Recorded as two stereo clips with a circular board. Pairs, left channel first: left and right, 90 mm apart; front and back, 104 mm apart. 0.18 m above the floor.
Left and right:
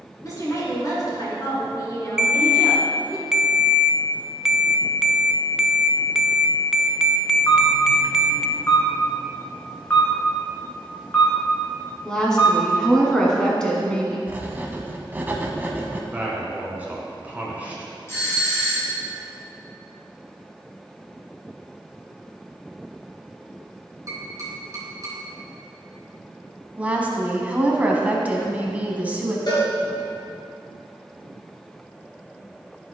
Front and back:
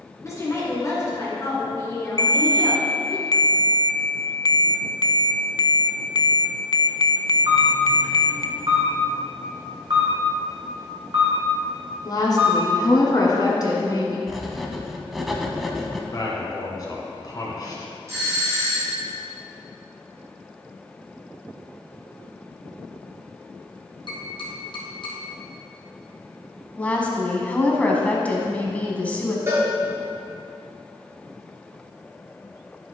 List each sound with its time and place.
0.2 s a woman speaking: 50° left, 2.5 m
2.2 s a ringtone: 10° right, 0.6 m
7.5 s a camera shutter: 155° left, 2.5 m
12.1 s a woman speaking: 10° left, 1.7 m
14.3 s writing: 95° right, 0.8 m
16.1 s a man speaking: 25° right, 2 m
18.1 s a doorbell: 135° left, 2 m
24.1 s tapping: 35° right, 2.5 m
26.8 s a woman speaking: 50° right, 1.1 m
29.5 s a cowbell: 120° left, 2 m